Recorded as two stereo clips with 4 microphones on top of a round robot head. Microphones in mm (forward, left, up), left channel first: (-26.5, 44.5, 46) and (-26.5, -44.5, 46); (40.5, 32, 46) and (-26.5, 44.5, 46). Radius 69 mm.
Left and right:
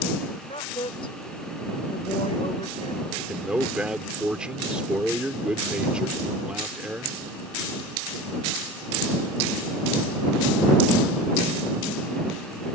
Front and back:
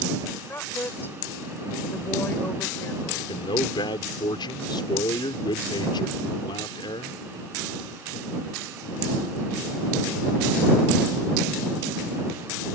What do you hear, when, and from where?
0.5 s a woman speaking: 50° left
3.3 s a man speaking: 10° right